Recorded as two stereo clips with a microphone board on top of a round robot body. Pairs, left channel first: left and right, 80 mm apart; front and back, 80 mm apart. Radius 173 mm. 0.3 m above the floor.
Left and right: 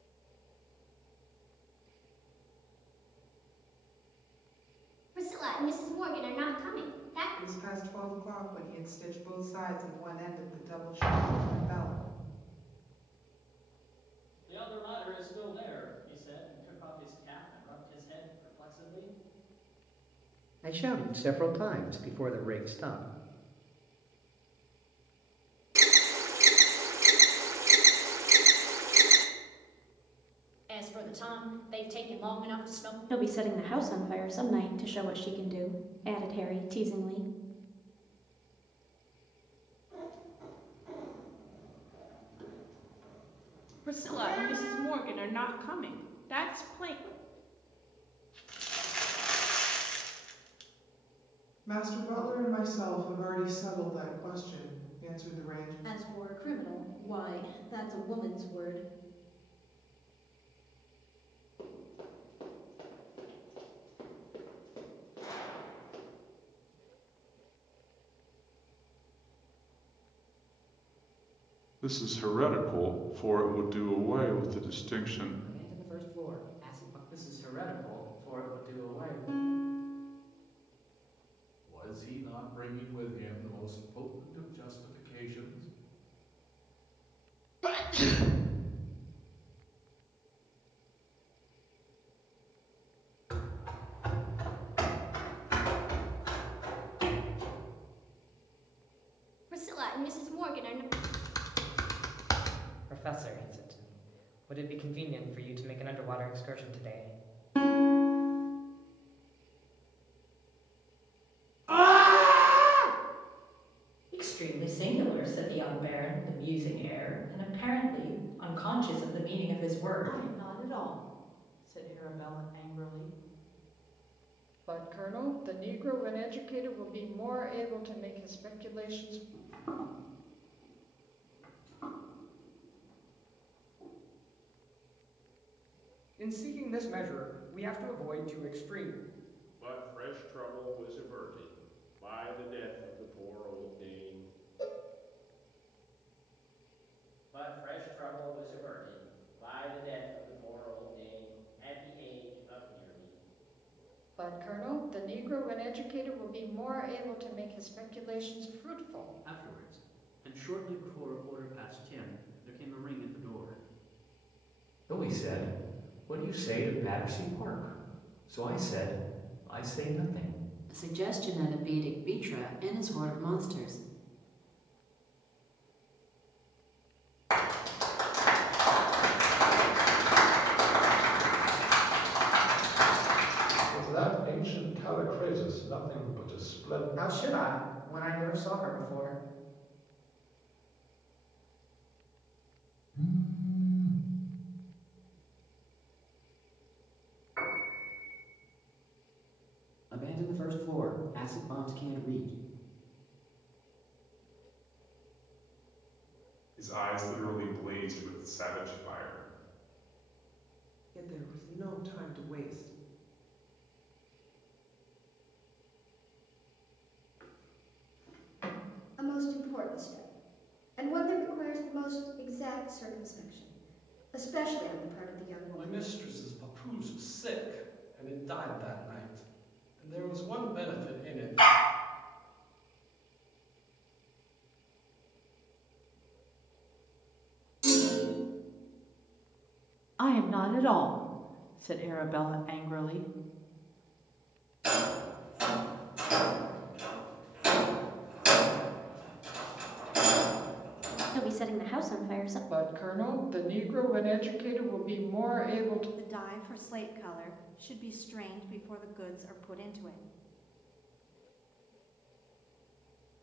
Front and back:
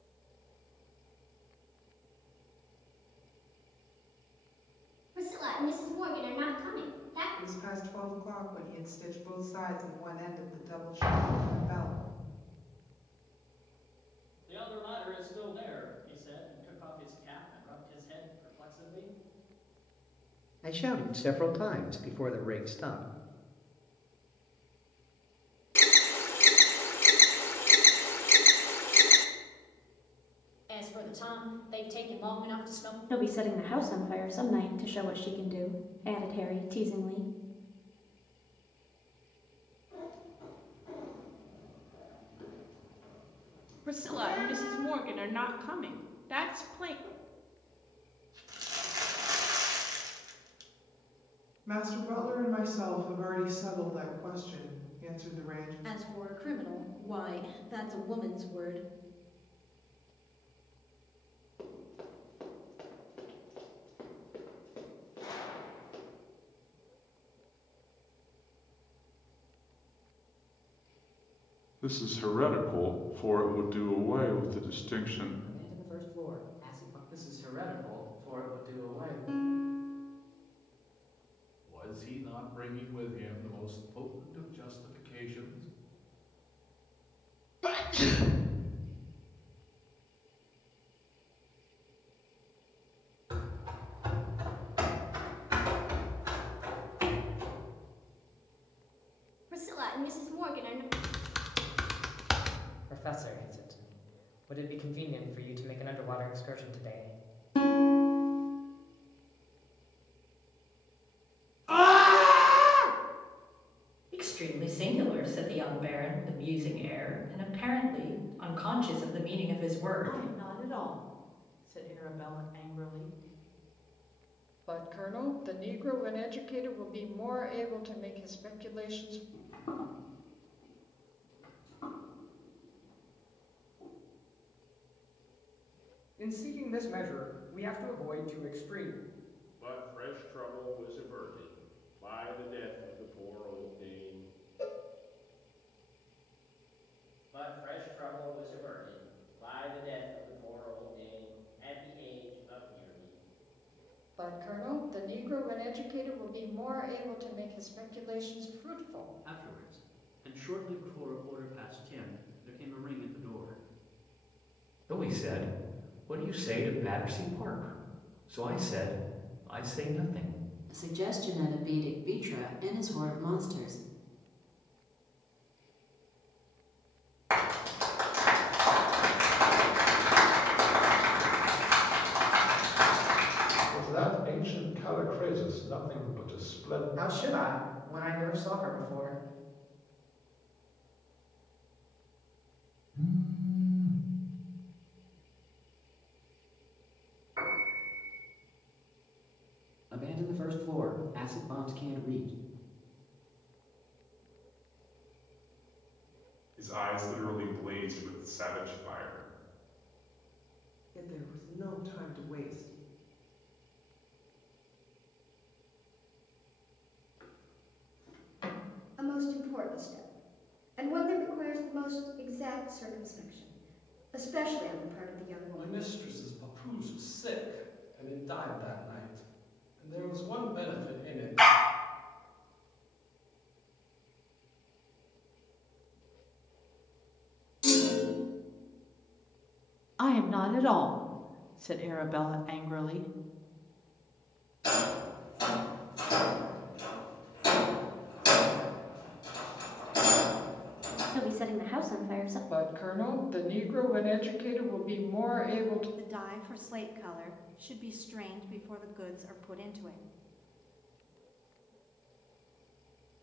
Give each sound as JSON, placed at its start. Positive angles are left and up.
{"t": 5.2, "sound": "a woman speaking", "azimuth_deg": -175, "distance_m": 2.5}
{"t": 7.4, "sound": "a woman speaking", "azimuth_deg": 30, "distance_m": 2.0}
{"t": 11.0, "sound": "an explosion", "azimuth_deg": 175, "distance_m": 1.1}
{"t": 14.5, "sound": "a man speaking", "azimuth_deg": 60, "distance_m": 2.5}
{"t": 20.6, "sound": "a man speaking", "azimuth_deg": -60, "distance_m": 0.9}
{"t": 25.8, "sound": "an alarm", "azimuth_deg": -50, "distance_m": 0.6}
{"t": 30.7, "sound": "a woman speaking", "azimuth_deg": -10, "distance_m": 1.5}
{"t": 33.1, "sound": "a woman speaking", "azimuth_deg": 10, "distance_m": 1.0}
{"t": 39.9, "sound": "a cat meowing", "azimuth_deg": -5, "distance_m": 1.9}
{"t": 43.9, "sound": "a woman speaking", "azimuth_deg": 130, "distance_m": 1.0}
{"t": 47.0, "sound": "crumpling", "azimuth_deg": 165, "distance_m": 1.1}
{"t": 51.7, "sound": "a woman speaking", "azimuth_deg": 120, "distance_m": 2.0}
{"t": 55.8, "sound": "a woman speaking", "azimuth_deg": 95, "distance_m": 1.4}
{"t": 61.6, "sound": "running footsteps", "azimuth_deg": 90, "distance_m": 2.5}
{"t": 65.2, "sound": "a gunshot", "azimuth_deg": 45, "distance_m": 0.7}
{"t": 71.8, "sound": "a man speaking", "azimuth_deg": 10, "distance_m": 1.0}
{"t": 75.4, "sound": "a man speaking", "azimuth_deg": -5, "distance_m": 1.4}
{"t": 77.1, "sound": "a man speaking", "azimuth_deg": 145, "distance_m": 2.5}
{"t": 79.3, "sound": "a guitar", "azimuth_deg": 105, "distance_m": 1.8}
{"t": 81.7, "sound": "a man speaking", "azimuth_deg": 70, "distance_m": 1.9}
{"t": 87.6, "sound": "a sneeze", "azimuth_deg": 45, "distance_m": 0.9}
{"t": 93.3, "sound": "running footsteps", "azimuth_deg": 170, "distance_m": 2.0}
{"t": 99.5, "sound": "a woman speaking", "azimuth_deg": -160, "distance_m": 1.0}
{"t": 100.9, "sound": "typing on a keyboard", "azimuth_deg": 95, "distance_m": 0.7}
{"t": 102.9, "sound": "a man speaking", "azimuth_deg": -20, "distance_m": 1.1}
{"t": 107.5, "sound": "a guitar", "azimuth_deg": 15, "distance_m": 0.7}
{"t": 111.7, "sound": "a scream", "azimuth_deg": -95, "distance_m": 1.3}
{"t": 114.1, "sound": "a woman speaking", "azimuth_deg": 105, "distance_m": 2.5}
{"t": 120.0, "sound": "a woman speaking", "azimuth_deg": 60, "distance_m": 1.6}
{"t": 124.7, "sound": "a woman speaking", "azimuth_deg": -75, "distance_m": 1.0}
{"t": 129.3, "sound": "footsteps", "azimuth_deg": 10, "distance_m": 1.4}
{"t": 136.2, "sound": "a man speaking", "azimuth_deg": -10, "distance_m": 1.5}
{"t": 139.6, "sound": "a man speaking", "azimuth_deg": 10, "distance_m": 1.2}
{"t": 144.6, "sound": "a cowbell", "azimuth_deg": 55, "distance_m": 0.7}
{"t": 147.3, "sound": "a man speaking", "azimuth_deg": 35, "distance_m": 2.5}
{"t": 154.2, "sound": "a woman speaking", "azimuth_deg": -165, "distance_m": 1.2}
{"t": 159.2, "sound": "a man speaking", "azimuth_deg": -135, "distance_m": 1.4}
{"t": 164.9, "sound": "a man speaking", "azimuth_deg": 110, "distance_m": 1.9}
{"t": 170.7, "sound": "a woman speaking", "azimuth_deg": -160, "distance_m": 1.6}
{"t": 177.3, "sound": "a clap", "azimuth_deg": 125, "distance_m": 2.5}
{"t": 183.7, "sound": "a man speaking", "azimuth_deg": 55, "distance_m": 2.5}
{"t": 187.0, "sound": "a man speaking", "azimuth_deg": 140, "distance_m": 2.0}
{"t": 192.9, "sound": "a phone buzzing", "azimuth_deg": 30, "distance_m": 1.7}
{"t": 197.4, "sound": "a piano", "azimuth_deg": 165, "distance_m": 2.0}
{"t": 199.9, "sound": "a man speaking", "azimuth_deg": 125, "distance_m": 1.7}
{"t": 206.6, "sound": "a man speaking", "azimuth_deg": 125, "distance_m": 2.5}
{"t": 210.9, "sound": "a woman speaking", "azimuth_deg": -15, "distance_m": 1.2}
{"t": 217.2, "sound": "a drawer", "azimuth_deg": 30, "distance_m": 1.0}
{"t": 219.0, "sound": "a woman speaking", "azimuth_deg": 130, "distance_m": 1.9}
{"t": 225.6, "sound": "a man speaking", "azimuth_deg": 5, "distance_m": 2.5}
{"t": 231.4, "sound": "a dog barking", "azimuth_deg": 85, "distance_m": 1.1}
{"t": 237.6, "sound": "a clunk", "azimuth_deg": -30, "distance_m": 0.6}
{"t": 240.0, "sound": "a woman speaking", "azimuth_deg": 65, "distance_m": 0.8}
{"t": 244.6, "sound": "a rattle", "azimuth_deg": -10, "distance_m": 2.5}
{"t": 251.1, "sound": "a woman speaking", "azimuth_deg": 180, "distance_m": 1.0}
{"t": 252.5, "sound": "a woman speaking", "azimuth_deg": -40, "distance_m": 1.3}
{"t": 256.0, "sound": "a woman speaking", "azimuth_deg": 135, "distance_m": 0.9}